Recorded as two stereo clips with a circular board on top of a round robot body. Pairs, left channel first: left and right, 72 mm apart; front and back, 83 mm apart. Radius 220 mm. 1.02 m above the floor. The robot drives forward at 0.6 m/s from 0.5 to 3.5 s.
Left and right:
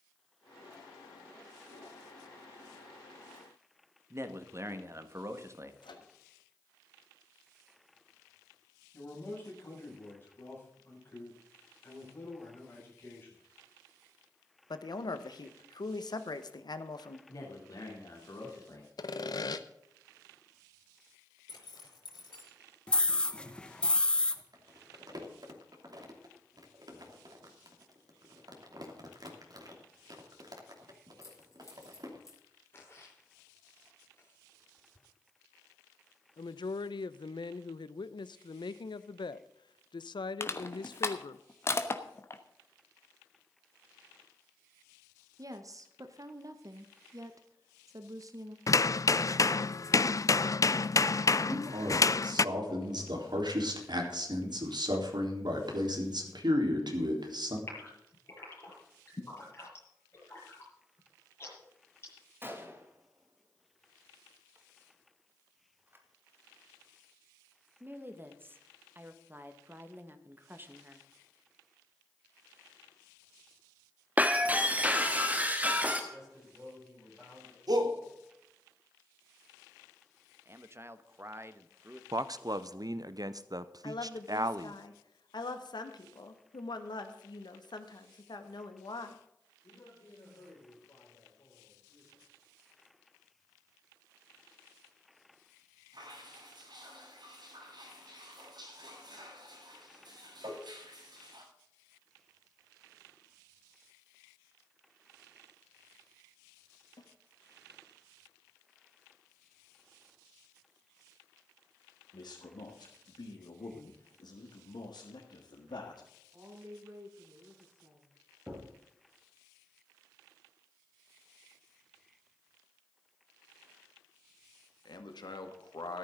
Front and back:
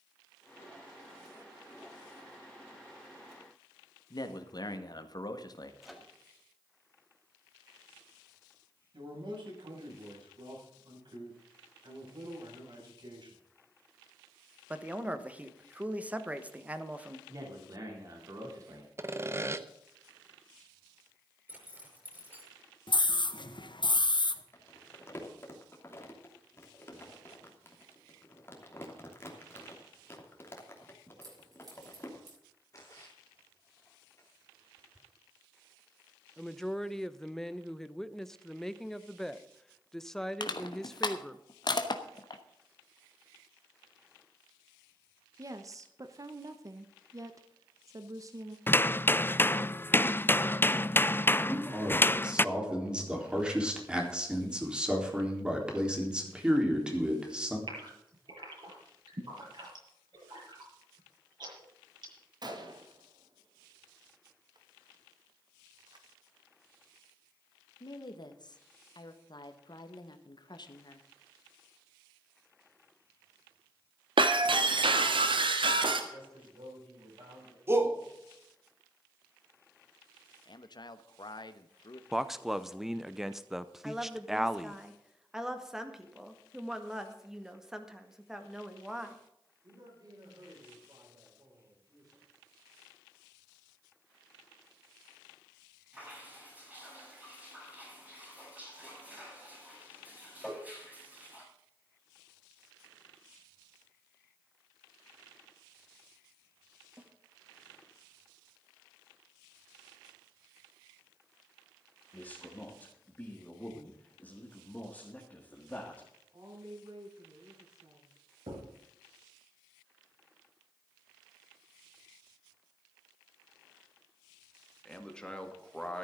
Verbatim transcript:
Ned was glaring at him ferociously. They were mostly country boys, well, uncouth, and with little or no education. But the owner of the heap truly separates the animal from... Ned was glaring at him ferociously. A majority of the men who had witnessed the making of the bet decided in his favor. Yes, but found nothing yet, said Lucina. Art softens the harshest accents of suffering by placing superior to it some. Merely this, I replied, bridling up and crushing her. Whoa! And the child cried and threw it. Foxgloves lean against the pleached I love the blue alley. Sky. I love some people, whom one loves, you know, sometimes without knowing why. Miss Grammont, being a woman, is a little more selective than that. All made way for me with this plan. And the child cried.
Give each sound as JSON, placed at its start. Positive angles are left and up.
{"t": 4.1, "sound": "a man speaking", "azimuth_deg": -40, "distance_m": 1.7}
{"t": 5.8, "sound": "a microwave", "azimuth_deg": 95, "distance_m": 2.0}
{"t": 8.9, "sound": "a man speaking", "azimuth_deg": 150, "distance_m": 7.0}
{"t": 14.7, "sound": "a man speaking", "azimuth_deg": 105, "distance_m": 1.5}
{"t": 17.3, "sound": "a man speaking", "azimuth_deg": 130, "distance_m": 3.0}
{"t": 19.0, "sound": "sawing", "azimuth_deg": 120, "distance_m": 0.9}
{"t": 21.5, "sound": "a zipper", "azimuth_deg": 115, "distance_m": 5.5}
{"t": 22.9, "sound": "a scream", "azimuth_deg": 15, "distance_m": 1.9}
{"t": 24.5, "sound": "crumpling", "azimuth_deg": -60, "distance_m": 3.0}
{"t": 31.2, "sound": "keys jangling", "azimuth_deg": 140, "distance_m": 6.5}
{"t": 32.7, "sound": "a splash", "azimuth_deg": 45, "distance_m": 0.6}
{"t": 36.4, "sound": "a woman speaking", "azimuth_deg": 85, "distance_m": 0.7}
{"t": 40.4, "sound": "crushing", "azimuth_deg": 35, "distance_m": 1.2}
{"t": 45.4, "sound": "a woman speaking", "azimuth_deg": -130, "distance_m": 1.0}
{"t": 48.7, "sound": "hammering", "azimuth_deg": 60, "distance_m": 0.6}
{"t": 51.5, "sound": "a man speaking", "azimuth_deg": -100, "distance_m": 4.0}
{"t": 57.7, "sound": "a gasp", "azimuth_deg": 150, "distance_m": 8.0}
{"t": 62.4, "sound": "a gunshot", "azimuth_deg": -150, "distance_m": 2.5}
{"t": 67.8, "sound": "a woman speaking", "azimuth_deg": -30, "distance_m": 1.9}
{"t": 74.2, "sound": "breaking glass", "azimuth_deg": -160, "distance_m": 1.3}
{"t": 76.1, "sound": "a man speaking", "azimuth_deg": -170, "distance_m": 10.0}
{"t": 77.7, "sound": "a shout", "azimuth_deg": -120, "distance_m": 3.5}
{"t": 80.5, "sound": "a man speaking", "azimuth_deg": -35, "distance_m": 1.2}
{"t": 82.1, "sound": "a man speaking", "azimuth_deg": -95, "distance_m": 0.9}
{"t": 83.8, "sound": "a woman speaking", "azimuth_deg": 95, "distance_m": 2.0}
{"t": 89.6, "sound": "a man speaking", "azimuth_deg": 135, "distance_m": 6.0}
{"t": 95.9, "sound": "dripping", "azimuth_deg": -105, "distance_m": 9.0}
{"t": 100.4, "sound": "tapping", "azimuth_deg": -90, "distance_m": 9.5}
{"t": 107.0, "sound": "a snare drum", "azimuth_deg": 105, "distance_m": 3.0}
{"t": 112.1, "sound": "a man speaking", "azimuth_deg": 75, "distance_m": 1.9}
{"t": 116.3, "sound": "a woman speaking", "azimuth_deg": -150, "distance_m": 9.5}
{"t": 118.5, "sound": "a thud", "azimuth_deg": -170, "distance_m": 3.5}
{"t": 124.8, "sound": "a man speaking", "azimuth_deg": 80, "distance_m": 2.0}